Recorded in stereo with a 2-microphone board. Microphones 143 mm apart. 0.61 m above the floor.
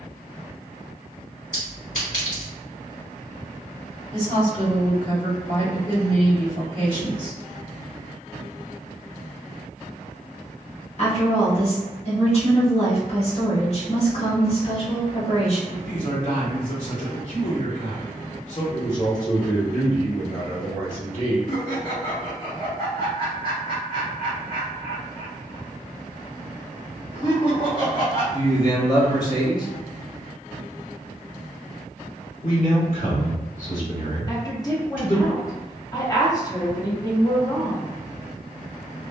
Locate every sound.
1.5 s a clink: 60° left (ahead or behind), 1.6 m
4.1 s a woman speaking: 55° left (ahead or behind), 1.9 m
11.0 s a woman speaking: 45° left (ahead or behind), 1.2 m
15.7 s a man speaking: 55° left (ahead or behind), 1.6 m
18.7 s a man speaking: 60° left (ahead or behind), 1.4 m
21.5 s laughter: 35° left (ahead or behind), 0.8 m
28.3 s a man speaking: 25° left (ahead or behind), 0.8 m
32.4 s a man speaking: 70° left (ahead or behind), 1.6 m
34.3 s a woman speaking: 25° left (ahead or behind), 0.7 m